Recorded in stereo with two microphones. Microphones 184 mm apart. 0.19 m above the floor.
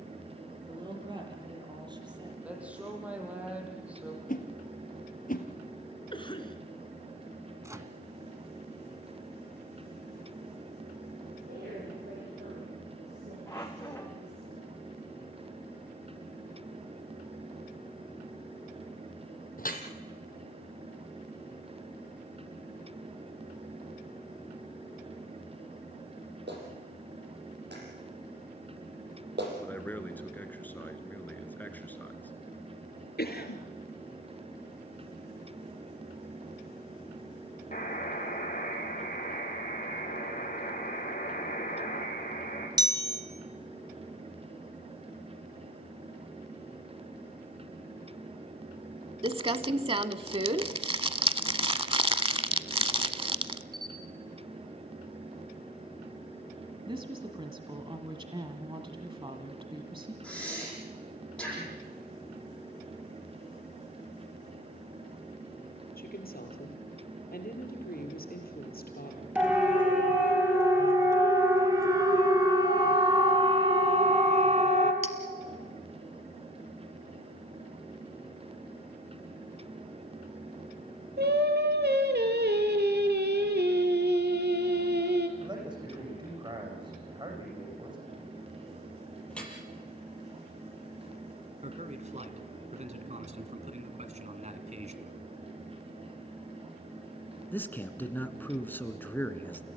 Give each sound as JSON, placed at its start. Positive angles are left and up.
{"t": 0.6, "sound": "a woman speaking", "side_deg": -25, "distance_m": 6.0}
{"t": 2.4, "sound": "a woman speaking", "side_deg": -5, "distance_m": 5.5}
{"t": 4.3, "sound": "a whoosh", "side_deg": 50, "distance_m": 2.5}
{"t": 6.1, "sound": "a cough", "side_deg": 30, "distance_m": 3.0}
{"t": 7.6, "sound": "a microwave", "side_deg": -15, "distance_m": 1.2}
{"t": 11.5, "sound": "a woman speaking", "side_deg": -80, "distance_m": 10.0}
{"t": 13.5, "sound": "a squeak", "side_deg": 15, "distance_m": 2.5}
{"t": 19.6, "sound": "dripping", "side_deg": 55, "distance_m": 2.5}
{"t": 26.5, "sound": "a clap", "side_deg": -80, "distance_m": 6.0}
{"t": 29.6, "sound": "a man speaking", "side_deg": 10, "distance_m": 2.5}
{"t": 33.2, "sound": "a cough", "side_deg": 70, "distance_m": 4.0}
{"t": 37.7, "sound": "a buzzer", "side_deg": 45, "distance_m": 6.0}
{"t": 42.8, "sound": "a chime", "side_deg": -25, "distance_m": 2.5}
{"t": 49.2, "sound": "crumpling", "side_deg": -30, "distance_m": 0.8}
{"t": 53.7, "sound": "a camera shutter", "side_deg": -60, "distance_m": 5.0}
{"t": 56.9, "sound": "a woman speaking", "side_deg": -30, "distance_m": 1.4}
{"t": 60.2, "sound": "breathing", "side_deg": 5, "distance_m": 9.5}
{"t": 66.0, "sound": "a woman speaking", "side_deg": 60, "distance_m": 4.5}
{"t": 69.3, "sound": "a siren", "side_deg": -10, "distance_m": 5.5}
{"t": 75.0, "sound": "a clink", "side_deg": -40, "distance_m": 1.6}
{"t": 81.2, "sound": "singing", "side_deg": -75, "distance_m": 2.0}
{"t": 85.4, "sound": "a man speaking", "side_deg": -25, "distance_m": 9.5}
{"t": 89.3, "sound": "dripping", "side_deg": 5, "distance_m": 6.0}
{"t": 91.6, "sound": "a man speaking", "side_deg": -40, "distance_m": 2.0}
{"t": 97.5, "sound": "a man speaking", "side_deg": 10, "distance_m": 1.6}